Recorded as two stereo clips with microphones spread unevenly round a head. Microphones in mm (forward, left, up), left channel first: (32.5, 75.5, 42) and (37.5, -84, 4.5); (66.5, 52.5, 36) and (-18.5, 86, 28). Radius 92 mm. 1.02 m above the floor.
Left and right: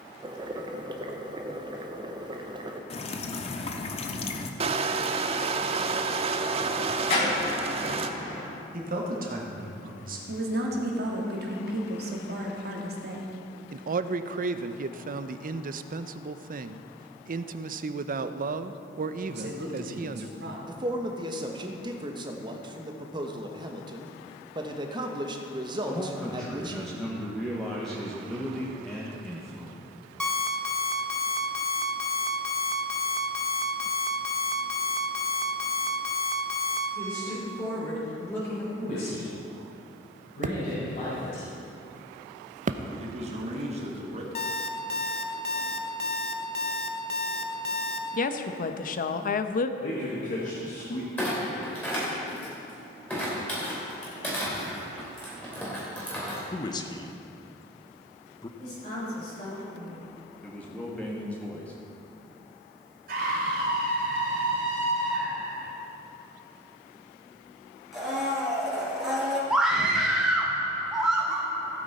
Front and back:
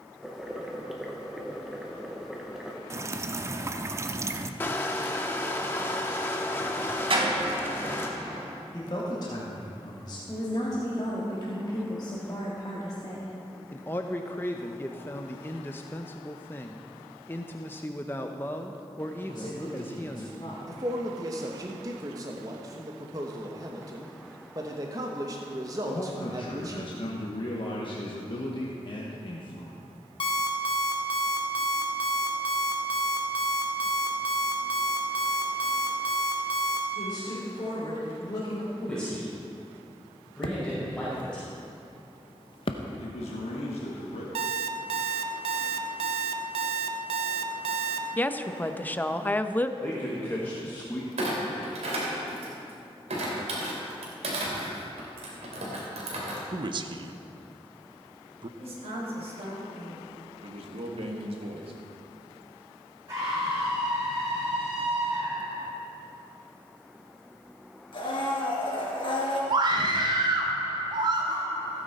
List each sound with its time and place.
0.2 s boiling: 120° right, 0.9 m
2.9 s dripping: 105° left, 0.6 m
4.6 s crushing: 50° right, 0.5 m
7.1 s a door slam: 135° left, 4.5 m
8.7 s a man speaking: 80° right, 2 m
10.3 s a woman speaking: 85° right, 2 m
13.7 s a man speaking: 95° right, 0.5 m
19.3 s a man speaking: 85° right, 2.5 m
20.7 s a man speaking: 145° right, 1.0 m
25.9 s a man speaking: 5° right, 1.4 m
30.2 s an alarm clock: 10° left, 1.9 m
37.0 s a woman speaking: 20° left, 3.5 m
38.8 s a man speaking: 60° left, 5 m
40.4 s hammering: 60° right, 0.7 m
43.0 s a man speaking: 40° right, 1.8 m
44.4 s an alarm clock: 150° left, 0.7 m
48.2 s a woman speaking: 50° left, 0.8 m
49.8 s a man speaking: 50° left, 1.7 m
51.2 s a clunk: 170° left, 2.5 m
56.5 s a man speaking: 165° left, 0.7 m
58.6 s a woman speaking: 150° left, 4 m
60.4 s a man speaking: straight behind, 1.5 m
63.1 s a scream: 130° right, 3.5 m
67.9 s a blender: 5° left, 4.5 m
69.5 s a scream: 165° right, 1.4 m